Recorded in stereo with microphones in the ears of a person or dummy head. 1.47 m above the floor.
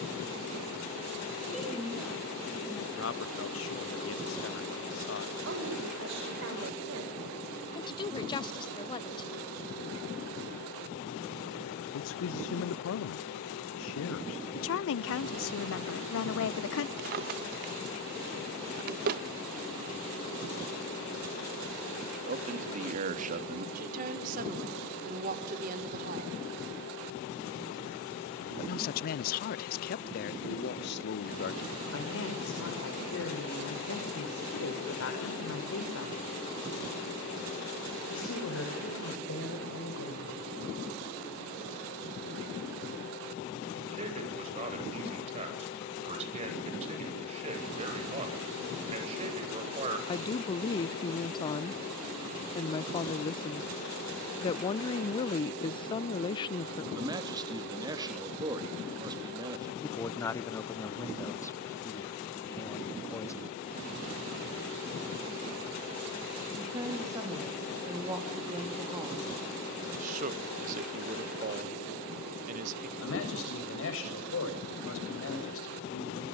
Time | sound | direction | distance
1.4 | a woman speaking | 5° left (ahead or behind) | 9 m
2.9 | a man speaking | 70° left (ahead or behind) | 1.2 m
5.5 | a woman speaking | 70° right (ahead or behind) | 7 m
7.8 | a woman speaking | 30° left (ahead or behind) | 0.9 m
11.9 | a man speaking | 80° left | 0.5 m
14.6 | a woman speaking | 80° left | 0.7 m
17.0 | a drawer | 50° right (ahead or behind) | 0.9 m
22.3 | a man speaking | 45° right (ahead or behind) | 3 m
23.8 | a woman speaking | 45° right (ahead or behind) | 3.5 m
28.6 | a man speaking | 55° left (ahead or behind) | 0.5 m
30.4 | a man speaking | 70° left (ahead or behind) | 0.9 m
31.9 | a woman speaking | 85° left | 5.5 m
38.1 | a woman speaking | 70° left (ahead or behind) | 7 m
43.9 | a man speaking | 35° right (ahead or behind) | 9 m
50.1 | a woman speaking | 25° left (ahead or behind) | 0.6 m
56.9 | a man speaking | 25° right (ahead or behind) | 3 m
59.8 | a man speaking | 15° left (ahead or behind) | 0.7 m
66.5 | a woman speaking | 20° right (ahead or behind) | 3 m
69.9 | a man speaking | 45° right (ahead or behind) | 1.7 m
73.0 | a man speaking | 90° left | 7 m